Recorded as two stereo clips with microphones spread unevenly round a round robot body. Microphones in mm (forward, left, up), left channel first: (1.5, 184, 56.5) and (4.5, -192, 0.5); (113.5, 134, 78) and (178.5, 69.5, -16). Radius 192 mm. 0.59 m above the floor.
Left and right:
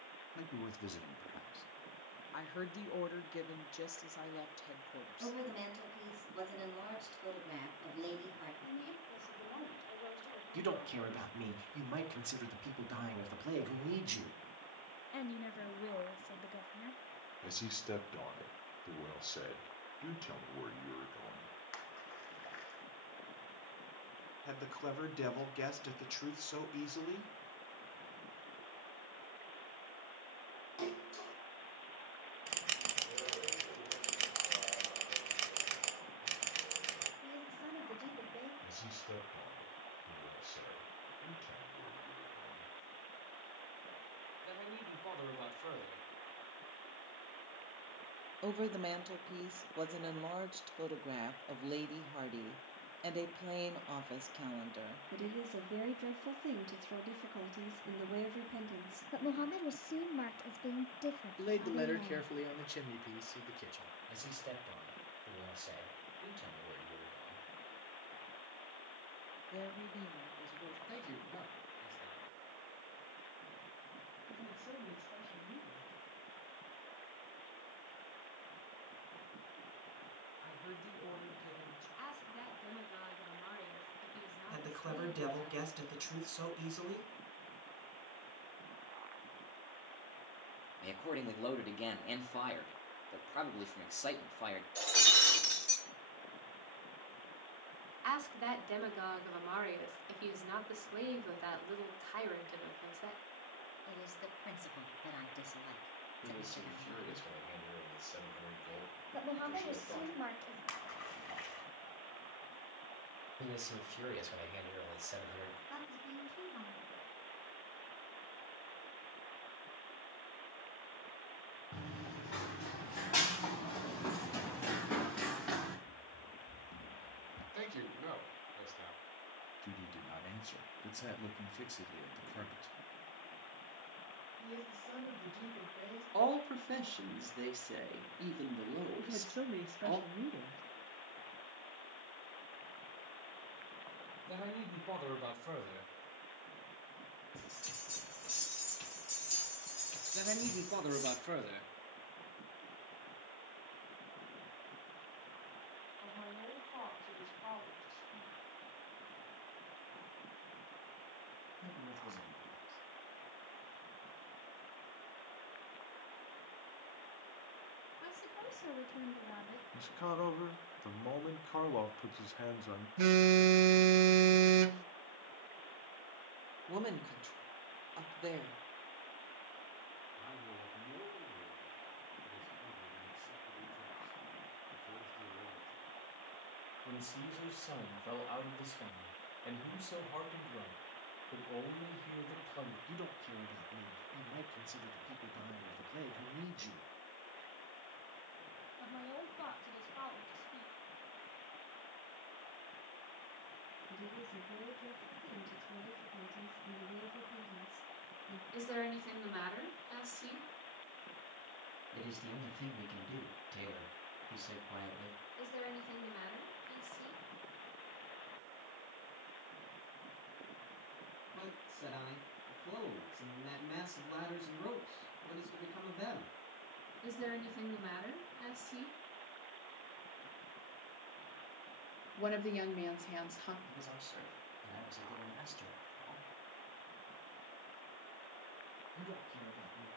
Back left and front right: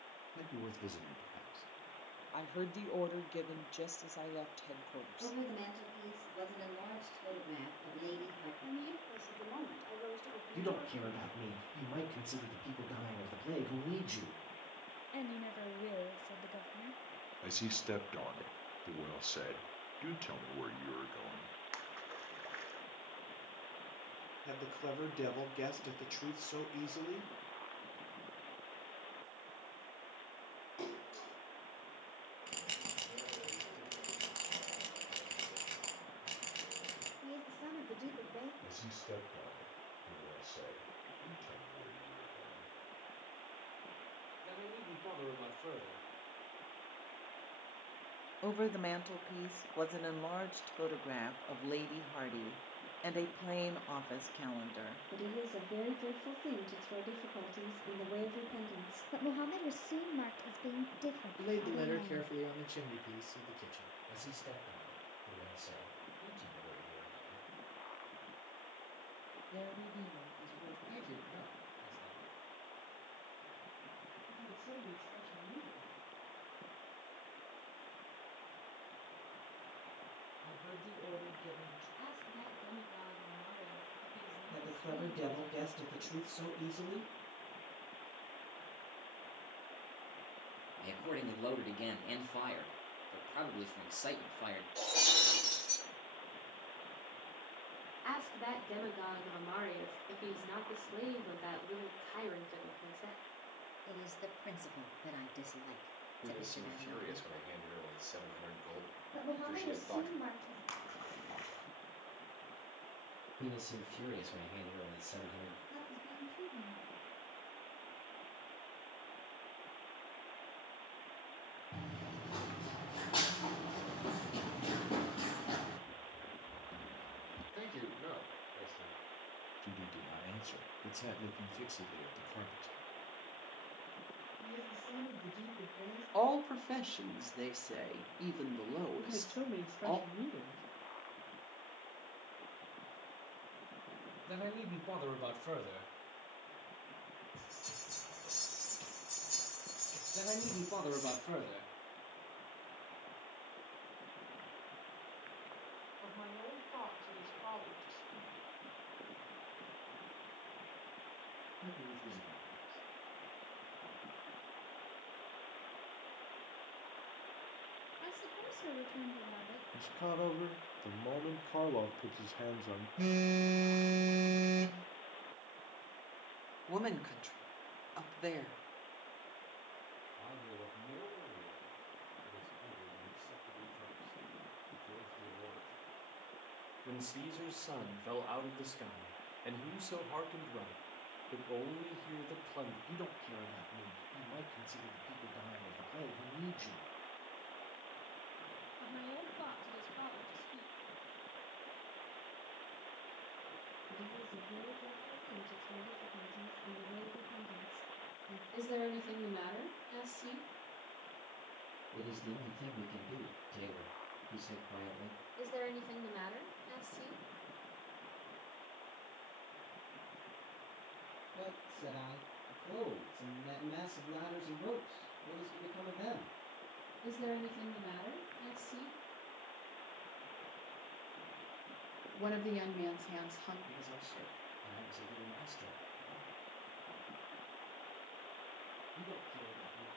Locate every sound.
0.3 s a man speaking: 135° left, 0.9 m
2.3 s a woman speaking: 60° left, 0.6 m
5.2 s a woman speaking: 170° right, 6 m
8.6 s a woman speaking: 40° left, 2.5 m
10.5 s a man speaking: 110° right, 1.4 m
15.1 s a woman speaking: 115° left, 0.6 m
17.4 s a man speaking: 10° left, 1.5 m
21.7 s a splash: 40° left, 1.4 m
24.4 s a man speaking: 140° left, 1.3 m
30.8 s a splash: 165° left, 3.5 m
32.5 s a bell: 85° right, 1.1 m
37.2 s a woman speaking: 25° right, 1.6 m
38.6 s a man speaking: 130° left, 2.5 m
44.4 s a man speaking: 65° right, 1.7 m
48.4 s a woman speaking: 40° right, 0.7 m
55.1 s a woman speaking: 75° right, 0.9 m
59.1 s a woman speaking: 135° left, 0.6 m
61.4 s a man speaking: 155° left, 1.1 m
64.1 s a man speaking: 160° right, 3 m
69.5 s a woman speaking: 150° left, 1.0 m
70.9 s a man speaking: 170° left, 4.5 m
74.3 s a woman speaking: 175° right, 3.5 m
80.4 s a woman speaking: 160° left, 5.5 m
82.0 s a woman speaking: straight behind, 5 m
84.5 s a man speaking: 135° right, 2.5 m
90.8 s a man speaking: 160° left, 1.2 m
94.8 s breaking glass: 175° left, 5 m
98.0 s a woman speaking: 115° right, 1.6 m
103.9 s a woman speaking: 100° left, 1.3 m
106.2 s a man speaking: 20° left, 3.5 m
109.1 s a woman speaking: 175° right, 3.5 m
110.7 s a splash: 145° left, 3.5 m
113.4 s a man speaking: 160° right, 2.5 m
115.7 s a woman speaking: 175° left, 4 m
121.7 s running footsteps: 140° left, 3 m; by 125.8 s straight behind, 5.5 m
125.8 s running footsteps: straight behind, 1.1 m; by 127.4 s 75° left, 1.6 m
127.5 s a man speaking: 95° right, 1.5 m
129.6 s a man speaking: 100° left, 1.2 m
134.4 s a woman speaking: 165° right, 3.5 m
136.1 s a woman speaking: 45° right, 1.5 m
139.0 s a woman speaking: 70° right, 0.8 m
144.3 s a man speaking: 10° right, 2.5 m
147.3 s a bell: 160° left, 5.5 m
150.1 s a man speaking: 120° right, 1.4 m
156.0 s a woman speaking: 70° left, 2.5 m
161.6 s a man speaking: 175° left, 3.5 m
168.0 s a woman speaking: 110° left, 1.0 m
169.7 s a man speaking: 110° left, 0.9 m
173.0 s a phone buzzing: 70° right, 0.5 m
176.7 s a woman speaking: 20° right, 1.7 m
180.2 s a man speaking: 175° left, 6 m
186.8 s a man speaking: 15° left, 3 m
192.9 s a man speaking: 75° right, 1.3 m
198.8 s a woman speaking: 115° left, 1.2 m
203.9 s a woman speaking: 160° left, 6 m
208.5 s a woman speaking: 175° right, 5 m
211.9 s a man speaking: 165° right, 4.5 m
215.4 s a woman speaking: 40° left, 2 m
221.3 s a man speaking: 175° left, 4.5 m
227.0 s a woman speaking: 170° left, 5 m
232.2 s a woman speaking: 160° left, 1.2 m
233.7 s a man speaking: 165° right, 3 m
238.9 s a man speaking: 165° left, 4 m